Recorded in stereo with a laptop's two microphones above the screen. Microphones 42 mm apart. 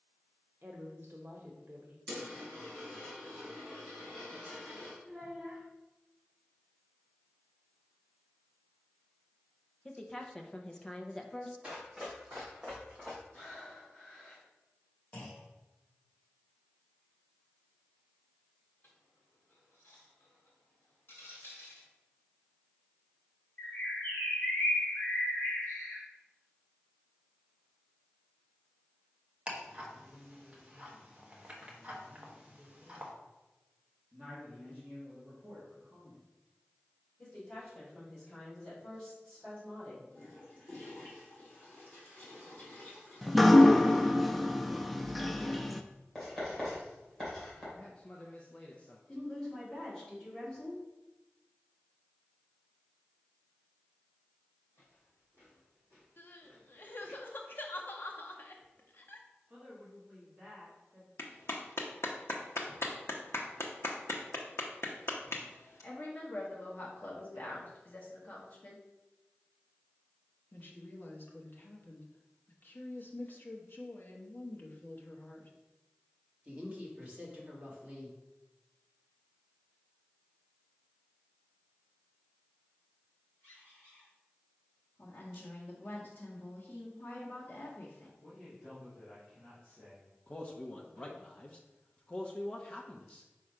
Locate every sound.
0.6 s a woman speaking: 60° right (ahead or behind), 1.1 m
2.1 s a dropped coin: 5° right (ahead or behind), 3 m
5.0 s a child speaking: 30° right (ahead or behind), 2 m
9.8 s a woman speaking: 15° left (ahead or behind), 0.7 m
11.6 s running footsteps: 25° right (ahead or behind), 2 m; by 13.2 s 10° right (ahead or behind), 3 m
13.3 s breathing: 25° left (ahead or behind), 3.5 m
15.1 s a clunk: 40° left (ahead or behind), 1.2 m
18.8 s a dropped coin: 60° left (ahead or behind), 1.6 m
23.6 s a bird: 50° left (ahead or behind), 1.9 m
29.5 s ticking: 25° right (ahead or behind), 1.0 m
34.1 s a man speaking: 15° right (ahead or behind), 1.6 m
37.2 s a woman speaking: 20° left (ahead or behind), 3 m
40.1 s a toilet flushing: 30° left (ahead or behind), 2.5 m
43.2 s dripping: centre (ahead or behind), 0.5 m
46.1 s writing: 10° left (ahead or behind), 2.5 m
47.8 s a man speaking: 25° left (ahead or behind), 0.6 m
49.1 s a woman speaking: 15° left (ahead or behind), 1.6 m
54.8 s footsteps: 55° left (ahead or behind), 2.5 m; by 57.2 s 15° left (ahead or behind), 3.5 m
56.2 s crying: 50° left (ahead or behind), 0.8 m
59.5 s a woman speaking: 30° right (ahead or behind), 1.7 m
61.2 s a clap: 70° left (ahead or behind), 0.8 m
65.8 s a woman speaking: 35° left (ahead or behind), 1.0 m
70.5 s a woman speaking: 45° left (ahead or behind), 1.0 m
76.5 s a woman speaking: 30° right (ahead or behind), 1.6 m
83.4 s a squeak: 30° left (ahead or behind), 3 m
85.0 s a woman speaking: 45° left (ahead or behind), 1.0 m
88.2 s a man speaking: 20° left (ahead or behind), 2 m
90.3 s a man speaking: 25° left (ahead or behind), 0.7 m